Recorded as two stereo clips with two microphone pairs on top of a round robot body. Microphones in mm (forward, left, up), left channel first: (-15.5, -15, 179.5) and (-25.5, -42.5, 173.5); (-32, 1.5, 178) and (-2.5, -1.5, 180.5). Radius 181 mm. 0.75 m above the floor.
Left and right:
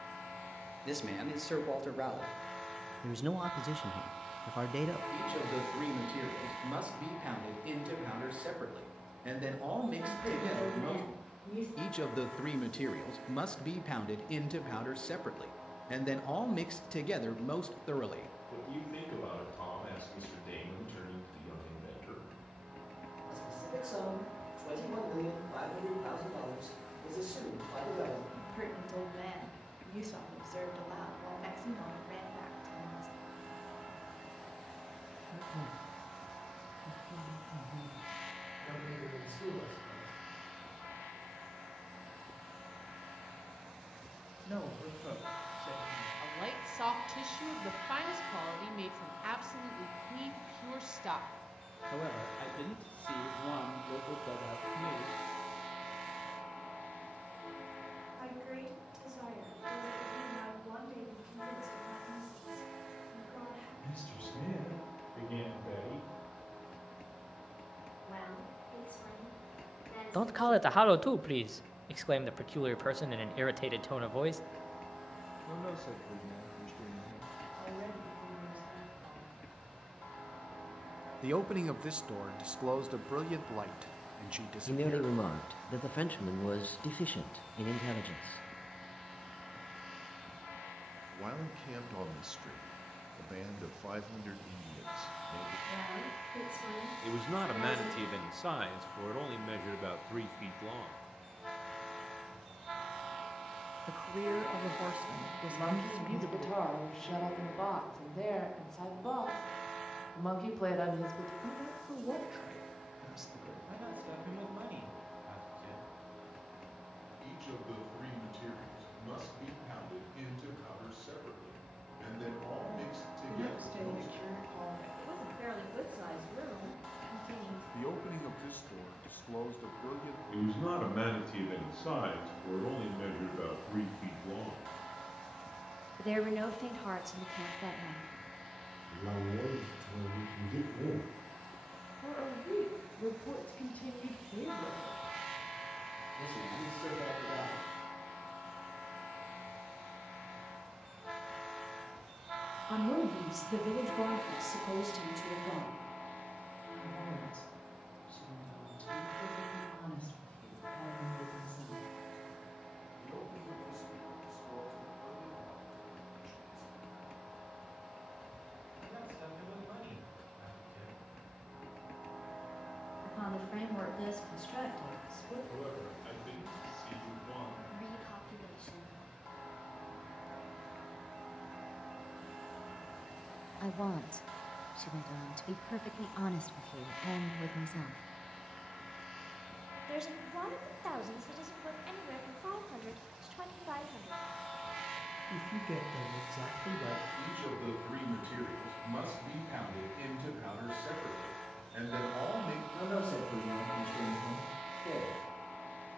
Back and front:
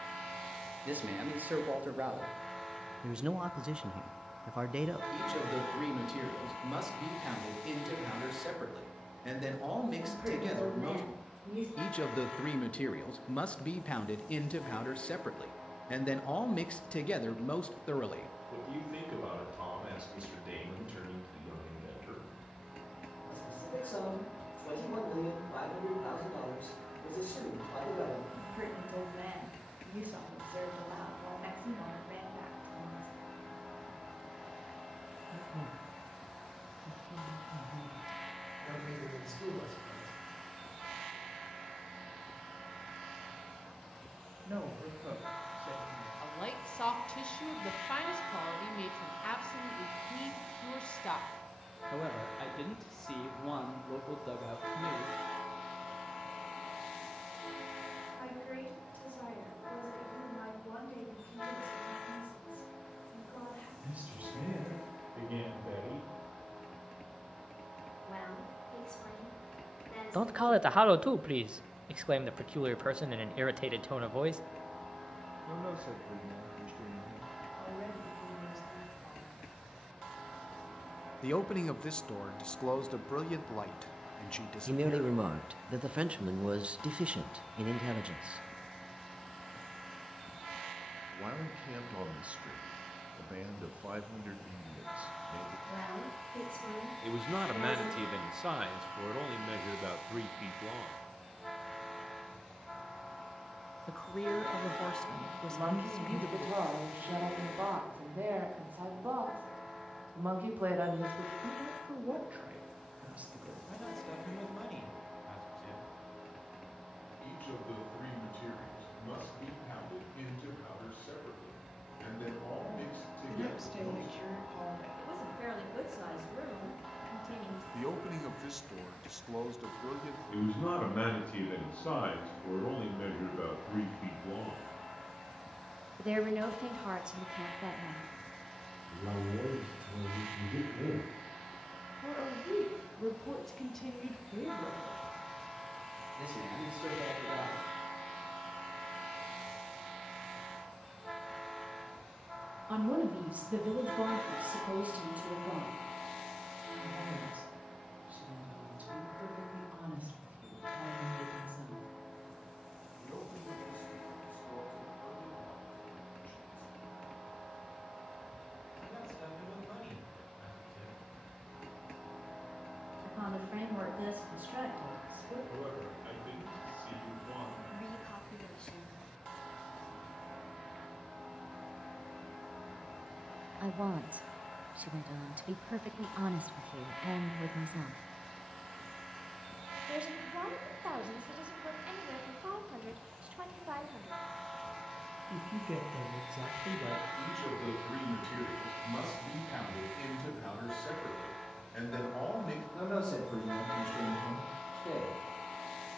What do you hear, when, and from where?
0.8 s a man speaking: 20° right, 1.1 m
3.0 s a man speaking: 55° right, 0.6 m
5.1 s a man speaking: 85° right, 2 m
10.0 s a woman speaking: 25° left, 3 m
11.8 s a man speaking: 140° left, 0.7 m
18.5 s a man speaking: 40° left, 3 m
23.3 s a man speaking: 170° right, 4 m
28.3 s a woman speaking: 20° right, 2 m
35.3 s a man speaking: 80° right, 0.8 m
38.6 s a man speaking: 100° left, 4.5 m
44.5 s a woman speaking: 30° right, 1.8 m
46.2 s a woman speaking: 150° right, 1.1 m
51.9 s a man speaking: 105° left, 1.0 m
58.2 s a woman speaking: straight behind, 4.5 m
63.8 s a man speaking: 30° left, 3 m
68.0 s a woman speaking: 115° left, 3 m
70.1 s a man speaking: 40° right, 0.5 m
75.5 s a man speaking: straight ahead, 0.9 m
77.6 s a woman speaking: 95° right, 3 m
81.2 s a man speaking: 140° right, 0.6 m
84.7 s a man speaking: 45° left, 0.6 m
91.1 s a man speaking: 50° right, 0.8 m
95.7 s a woman speaking: 155° right, 4.5 m
97.0 s a man speaking: 65° right, 0.7 m
103.9 s a woman speaking: 125° right, 0.6 m
105.5 s a woman speaking: 5° right, 1.6 m
111.4 s a woman speaking: 40° right, 2 m
113.7 s a man speaking: 105° right, 1.7 m
117.2 s a man speaking: 170° left, 4 m
123.3 s a woman speaking: 85° right, 2 m
125.0 s a woman speaking: 85° right, 1.7 m
127.7 s a man speaking: 75° left, 0.9 m
130.3 s a man speaking: 140° left, 1.3 m
136.0 s a woman speaking: 45° right, 1.1 m
138.9 s a man speaking: 55° right, 2.5 m
142.0 s a woman speaking: 105° left, 1.5 m
146.2 s a man speaking: 40° left, 2.5 m
152.7 s a woman speaking: 30° right, 1.8 m
156.7 s a woman speaking: 25° left, 2.5 m
163.0 s a man speaking: 170° left, 4.5 m
168.8 s a man speaking: 110° right, 5 m
173.0 s a woman speaking: 10° left, 2.5 m
175.5 s a man speaking: 5° left, 3.5 m
177.7 s a woman speaking: 125° left, 1.7 m
183.6 s a woman speaking: 20° left, 0.5 m
189.9 s a woman speaking: 45° right, 1.4 m
195.3 s a man speaking: 55° right, 1.3 m
197.2 s a man speaking: 115° right, 5 m
202.7 s a man speaking: 120° left, 2 m